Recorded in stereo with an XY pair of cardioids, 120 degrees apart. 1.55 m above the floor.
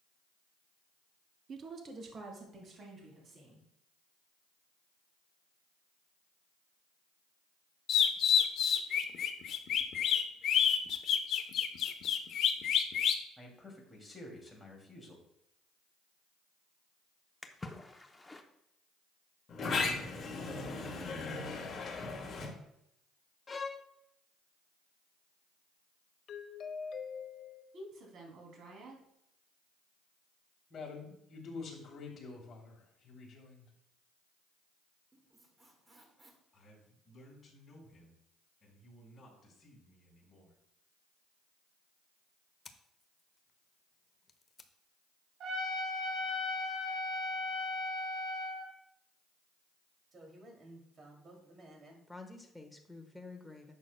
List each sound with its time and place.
1.5 s a woman speaking: 45° right, 0.7 m; by 3.7 s 40° right, 4 m
7.9 s a bird: 55° left, 0.9 m
13.4 s a man speaking: 5° left, 2.5 m
17.4 s a splash: 10° left, 0.8 m
19.5 s a sliding door: 35° left, 2 m
23.5 s a violin: 25° left, 0.5 m
26.3 s a doorbell: 50° left, 1.0 m
27.7 s a woman speaking: 55° right, 3 m
30.7 s a man speaking: 40° left, 3 m
35.1 s a squeak: 20° right, 1.7 m
36.5 s a man speaking: 25° left, 5 m
42.6 s scissors: 30° left, 0.8 m
45.4 s a trumpet: 60° right, 4.5 m
50.1 s a man speaking: 40° right, 3 m
52.1 s a woman speaking: straight ahead, 1.3 m